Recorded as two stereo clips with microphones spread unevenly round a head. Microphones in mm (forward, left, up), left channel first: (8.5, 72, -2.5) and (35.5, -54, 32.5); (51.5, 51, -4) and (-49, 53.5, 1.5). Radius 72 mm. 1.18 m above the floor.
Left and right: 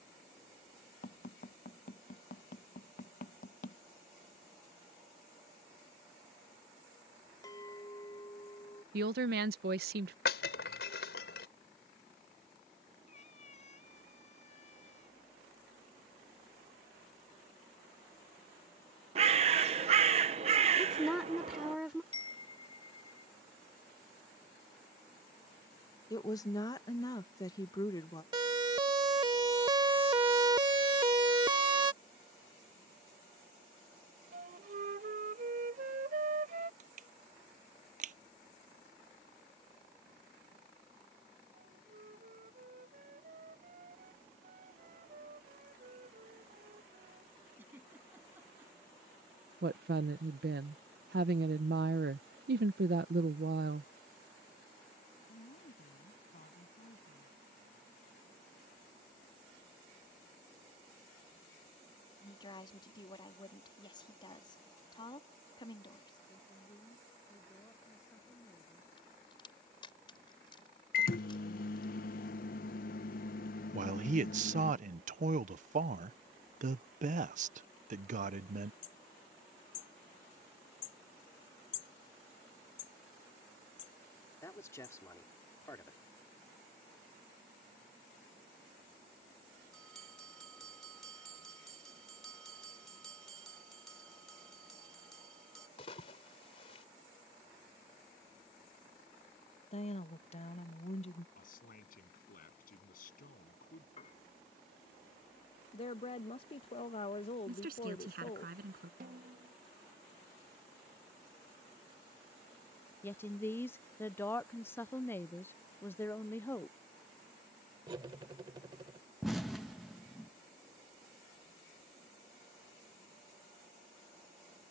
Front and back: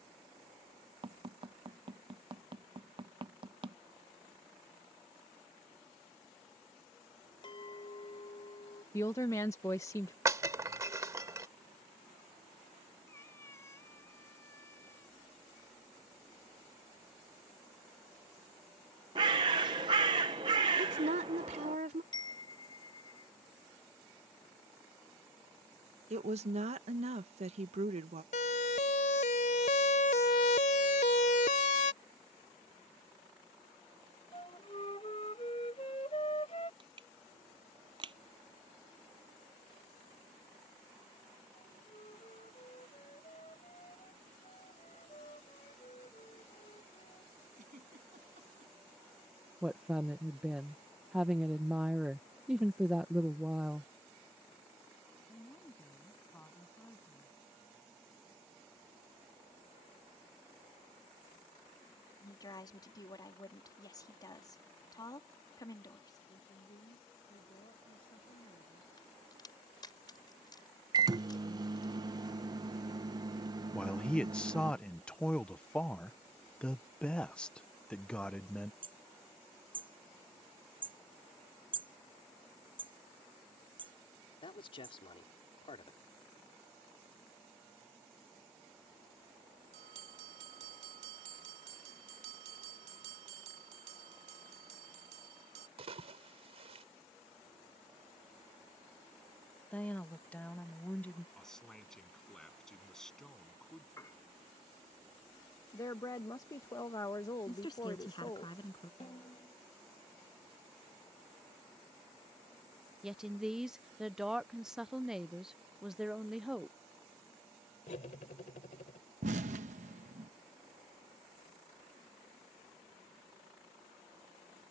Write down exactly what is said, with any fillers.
The older man's voice seemed... It's not in the power of my... It was not enough that he brooded what... What fun it had been, having an admirer, even for that little while. And one day, Father heard her. He drives me to do what I wouldn't. Yes, he does. Tall, come indoors. Yes, indeed. The door has something nervous. While he had sought and toiled afar, the best that God had meant. That was Jeff's money. Part of it. Diana looked down on the wounded... A slanting cleft in the stone could... Their bread must be twelve hours old Mister before Skeelty it is had sold. A private enclosure. Yet in these, their dark and subtle neighbours, was their only hope.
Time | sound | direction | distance
1.0 | tapping | 140° left | ?
7.4 | a clink | 35° left | ?
8.9 | a woman speaking | 70° right | ?
10.2 | breaking glass | 120° left | ?
13.1 | a cat meowing | 65° left | ?
19.1 | a bird | 130° right | ?
20.8 | a woman speaking | 165° right | ?
22.1 | a chime | 45° left | ?
26.1 | a woman speaking | 165° left | ?
28.3 | a siren | 25° right | ?
34.3 | a flute | 60° right | ?
36.8 | crushing | 120° right | ?
41.5 | a flute | 55° right | ?
47.6 | a giggle | 155° right | ?
49.6 | a woman speaking | 100° right | ?
55.3 | a woman speaking | 70° left | ?
62.2 | a woman speaking | 45° left | ?
66.3 | a woman speaking | 35° left | ?
69.0 | a crack | 45° left | ?
70.9 | a microwave | 125° left | ?
73.7 | a man speaking | 75° right | ?
78.8 | hammering | 140° left | ?
84.4 | a man speaking | 30° left | ?
89.7 | a bell | 170° right | ?
95.8 | a splash | 160° left | ?
99.7 | a woman speaking | 75° left | ?
101.3 | a man speaking | 85° left | ?
104.0 | a piano | 60° left | ?
105.7 | a woman speaking | 55° left | ?
107.5 | a woman speaking | 70° right | ?
109.0 | a snare drum | 55° right | ?
113.0 | a woman speaking | 95° left | ?
117.9 | cutlery clinking | 25° right | ?
119.2 | an explosion | 165° right | ?